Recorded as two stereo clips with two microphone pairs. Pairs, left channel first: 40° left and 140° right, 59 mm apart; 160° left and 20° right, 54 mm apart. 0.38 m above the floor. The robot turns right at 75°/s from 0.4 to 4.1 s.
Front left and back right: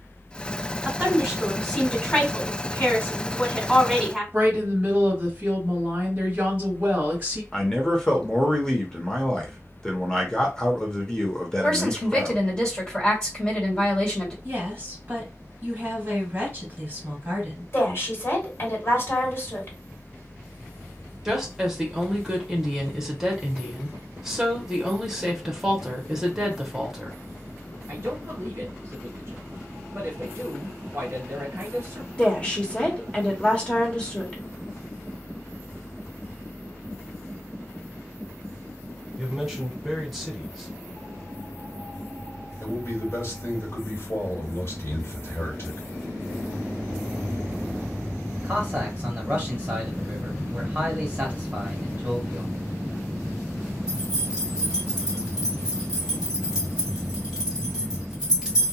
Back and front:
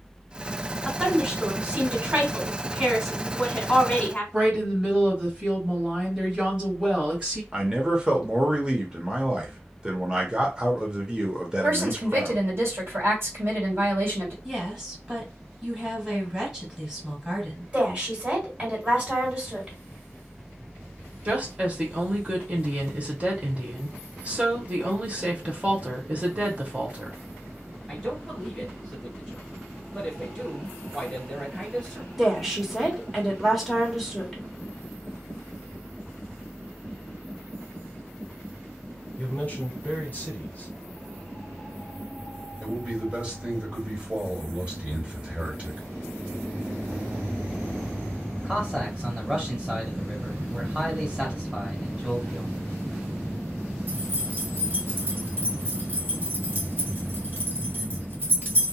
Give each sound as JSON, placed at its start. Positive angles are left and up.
{"t": 0.8, "sound": "a woman speaking", "azimuth_deg": -110, "distance_m": 1.5}
{"t": 4.3, "sound": "a woman speaking", "azimuth_deg": -80, "distance_m": 2.0}
{"t": 7.5, "sound": "a man speaking", "azimuth_deg": 5, "distance_m": 0.8}
{"t": 11.6, "sound": "a woman speaking", "azimuth_deg": -25, "distance_m": 1.7}
{"t": 14.4, "sound": "a woman speaking", "azimuth_deg": -90, "distance_m": 2.0}
{"t": 17.7, "sound": "a woman speaking", "azimuth_deg": 35, "distance_m": 1.9}
{"t": 21.2, "sound": "a woman speaking", "azimuth_deg": -60, "distance_m": 1.0}
{"t": 27.9, "sound": "a man speaking", "azimuth_deg": -110, "distance_m": 1.2}
{"t": 32.2, "sound": "a woman speaking", "azimuth_deg": 60, "distance_m": 1.1}
{"t": 39.2, "sound": "a man speaking", "azimuth_deg": 130, "distance_m": 1.7}
{"t": 42.6, "sound": "a man speaking", "azimuth_deg": 35, "distance_m": 1.6}
{"t": 48.4, "sound": "a man speaking", "azimuth_deg": -80, "distance_m": 1.9}
{"t": 53.9, "sound": "keys jangling", "azimuth_deg": -60, "distance_m": 1.6}